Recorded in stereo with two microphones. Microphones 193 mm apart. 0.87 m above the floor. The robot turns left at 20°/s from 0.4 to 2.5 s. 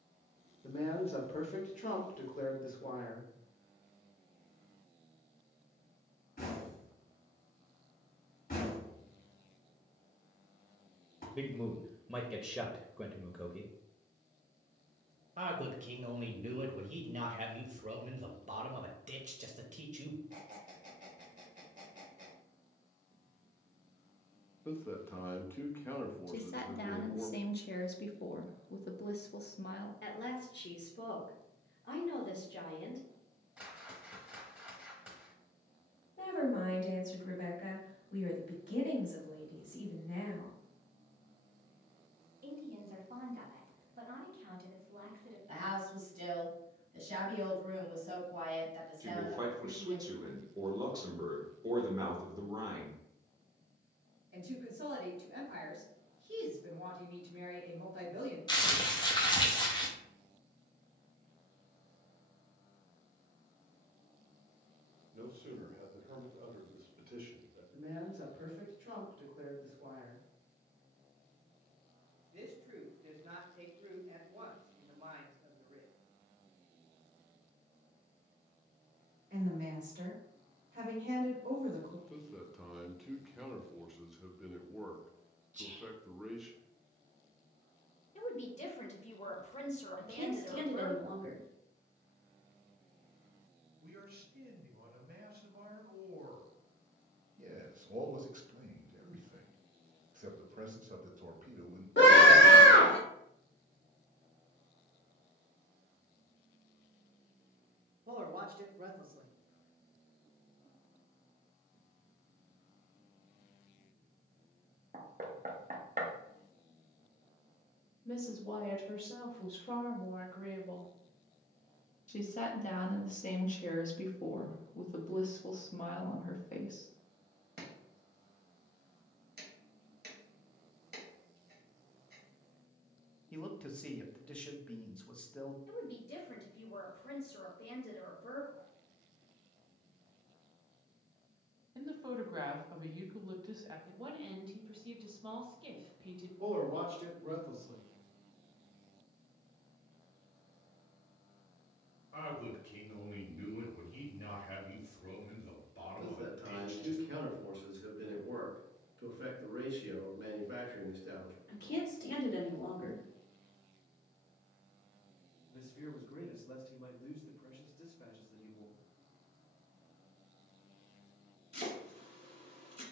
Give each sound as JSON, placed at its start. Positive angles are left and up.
{"t": 0.6, "sound": "a man speaking", "azimuth_deg": 145, "distance_m": 1.0}
{"t": 6.4, "sound": "knocking", "side_deg": 50, "distance_m": 1.6}
{"t": 11.3, "sound": "a man speaking", "side_deg": 0, "distance_m": 0.5}
{"t": 15.4, "sound": "a man speaking", "side_deg": -40, "distance_m": 0.6}
{"t": 20.3, "sound": "a squeak", "side_deg": -40, "distance_m": 1.3}
{"t": 24.6, "sound": "a man speaking", "side_deg": 10, "distance_m": 0.6}
{"t": 26.3, "sound": "a woman speaking", "side_deg": 60, "distance_m": 0.5}
{"t": 30.0, "sound": "a woman speaking", "side_deg": 65, "distance_m": 1.1}
{"t": 33.6, "sound": "a whoosh", "side_deg": -5, "distance_m": 1.1}
{"t": 36.2, "sound": "a woman speaking", "side_deg": 75, "distance_m": 1.7}
{"t": 42.4, "sound": "a woman speaking", "side_deg": -50, "distance_m": 1.2}
{"t": 45.5, "sound": "a woman speaking", "side_deg": -45, "distance_m": 2.0}
{"t": 49.0, "sound": "a man speaking", "side_deg": -20, "distance_m": 0.9}
{"t": 54.3, "sound": "a woman speaking", "side_deg": -70, "distance_m": 1.9}
{"t": 58.5, "sound": "crumpling", "side_deg": 25, "distance_m": 0.7}
{"t": 65.1, "sound": "a man speaking", "side_deg": -50, "distance_m": 1.0}
{"t": 67.7, "sound": "a man speaking", "side_deg": -60, "distance_m": 1.9}
{"t": 72.3, "sound": "a man speaking", "side_deg": -35, "distance_m": 1.2}
{"t": 79.3, "sound": "a woman speaking", "side_deg": -60, "distance_m": 1.8}
{"t": 82.1, "sound": "a man speaking", "side_deg": 0, "distance_m": 0.6}
{"t": 85.5, "sound": "whispering", "side_deg": -40, "distance_m": 0.9}
{"t": 88.2, "sound": "a woman speaking", "side_deg": 35, "distance_m": 0.8}
{"t": 90.0, "sound": "a woman speaking", "side_deg": -50, "distance_m": 1.7}
{"t": 93.8, "sound": "a man speaking", "side_deg": -55, "distance_m": 0.9}
{"t": 97.4, "sound": "a man speaking", "side_deg": -45, "distance_m": 0.8}
{"t": 102.0, "sound": "a scream", "side_deg": 70, "distance_m": 1.4}
{"t": 108.1, "sound": "a man speaking", "side_deg": -50, "distance_m": 0.8}
{"t": 114.9, "sound": "knocking", "side_deg": -45, "distance_m": 0.6}
{"t": 118.0, "sound": "a woman speaking", "side_deg": 45, "distance_m": 1.3}
{"t": 122.1, "sound": "a woman speaking", "side_deg": 40, "distance_m": 0.9}
{"t": 127.6, "sound": "chopping", "side_deg": -55, "distance_m": 1.1}
{"t": 133.3, "sound": "a man speaking", "side_deg": 5, "distance_m": 0.6}
{"t": 135.7, "sound": "a woman speaking", "side_deg": 60, "distance_m": 1.4}
{"t": 141.8, "sound": "a woman speaking", "side_deg": -20, "distance_m": 0.7}
{"t": 143.9, "sound": "a woman speaking", "side_deg": -25, "distance_m": 0.8}
{"t": 146.4, "sound": "a man speaking", "side_deg": -55, "distance_m": 2.0}
{"t": 152.1, "sound": "a man speaking", "side_deg": 65, "distance_m": 1.8}
{"t": 156.0, "sound": "a man speaking", "side_deg": -70, "distance_m": 1.2}
{"t": 161.5, "sound": "a woman speaking", "side_deg": 60, "distance_m": 1.6}
{"t": 165.5, "sound": "a man speaking", "side_deg": 50, "distance_m": 1.2}
{"t": 171.5, "sound": "chopping", "side_deg": 60, "distance_m": 1.5}